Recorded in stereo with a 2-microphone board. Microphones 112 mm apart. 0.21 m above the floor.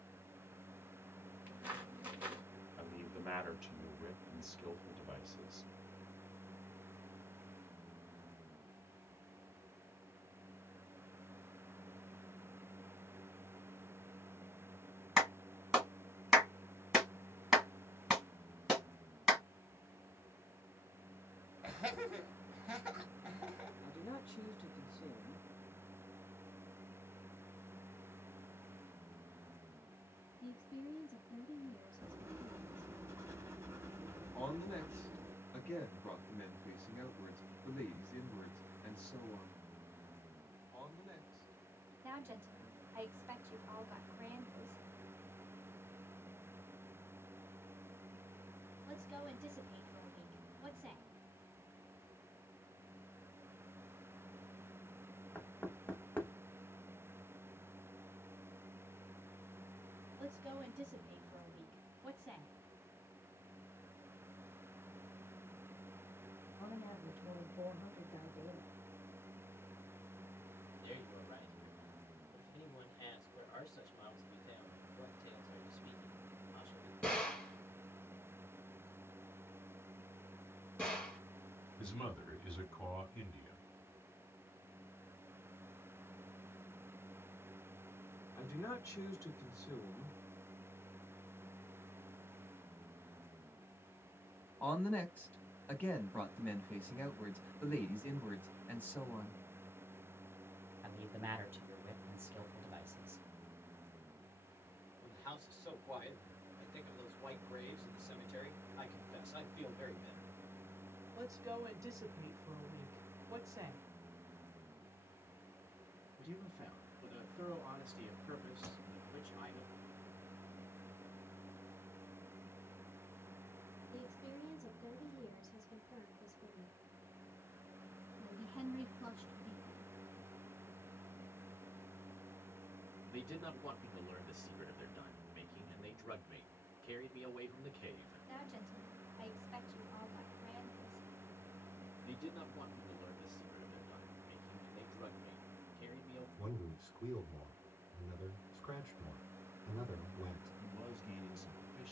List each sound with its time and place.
1.5 s footsteps: 15° right (ahead or behind), 0.8 m
2.8 s a man speaking: 5° right (ahead or behind), 1.1 m
15.2 s a clap: 5° right (ahead or behind), 1.7 m
21.6 s laughter: 10° right (ahead or behind), 1.0 m
23.8 s a man speaking: 50° left (ahead or behind), 1.8 m
30.4 s a woman speaking: 40° left (ahead or behind), 2.5 m
32.0 s writing: 25° right (ahead or behind), 0.6 m
34.3 s a woman speaking: 10° left (ahead or behind), 1.1 m
40.7 s a woman speaking: 5° left (ahead or behind), 1.7 m
42.0 s a woman speaking: 20° right (ahead or behind), 1.2 m
48.9 s a woman speaking: 5° left (ahead or behind), 1.3 m
55.4 s knocking: 15° left (ahead or behind), 0.7 m
60.2 s a woman speaking: 10° left (ahead or behind), 1.2 m
66.6 s a woman speaking: 40° left (ahead or behind), 1.5 m
70.8 s a man speaking: 35° left (ahead or behind), 1.5 m
77.0 s a gunshot: 10° left (ahead or behind), 1.9 m
81.8 s a man speaking: 15° left (ahead or behind), 1.7 m
88.3 s a man speaking: 25° left (ahead or behind), 1.9 m
94.6 s a woman speaking: 15° left (ahead or behind), 1.0 m
100.8 s a man speaking: 20° right (ahead or behind), 1.1 m
105.0 s a man speaking: 20° left (ahead or behind), 1.7 m
111.2 s a woman speaking: 30° right (ahead or behind), 1.1 m
116.2 s a man speaking: 10° right (ahead or behind), 1.8 m
118.6 s a pop: 20° right (ahead or behind), 0.6 m
123.9 s a woman speaking: 30° left (ahead or behind), 1.8 m
128.2 s a woman speaking: 15° left (ahead or behind), 2.5 m
133.1 s a man speaking: 35° left (ahead or behind), 2.0 m
138.3 s a woman speaking: centre (ahead or behind), 1.5 m
142.0 s a man speaking: 40° left (ahead or behind), 2 m
146.4 s a man speaking: 30° left (ahead or behind), 2.5 m
150.6 s a man speaking: 5° right (ahead or behind), 1.1 m